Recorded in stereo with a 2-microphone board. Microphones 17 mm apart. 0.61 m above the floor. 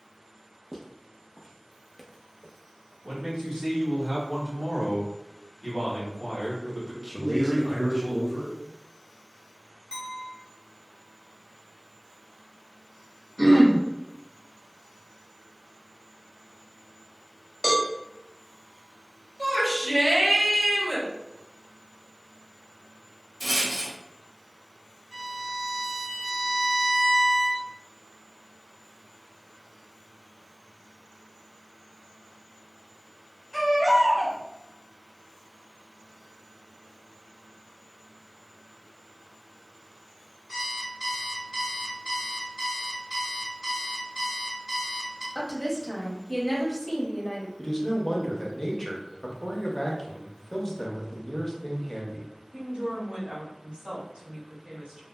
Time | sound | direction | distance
0.7 | footsteps | 25° right (ahead or behind) | 0.8 m
3.0 | a man speaking | 55° right (ahead or behind) | 1.5 m
7.1 | a man speaking | 20° left (ahead or behind) | 0.7 m
9.9 | a clink | 45° right (ahead or behind) | 1.2 m
13.4 | throat clearing | 45° right (ahead or behind) | 0.7 m
17.6 | a cowbell | 25° right (ahead or behind) | 0.7 m
19.4 | a shout | 45° right (ahead or behind) | 1.6 m
23.4 | a rattle | 25° right (ahead or behind) | 0.9 m
25.1 | a violin | 15° right (ahead or behind) | 0.9 m
33.5 | a baby crying | 40° right (ahead or behind) | 1.6 m
40.5 | an alarm clock | 75° right (ahead or behind) | 1.4 m
45.4 | a woman speaking | 35° left (ahead or behind) | 0.7 m
47.6 | a man speaking | 25° left (ahead or behind) | 0.6 m
52.5 | a woman speaking | 55° right (ahead or behind) | 1.1 m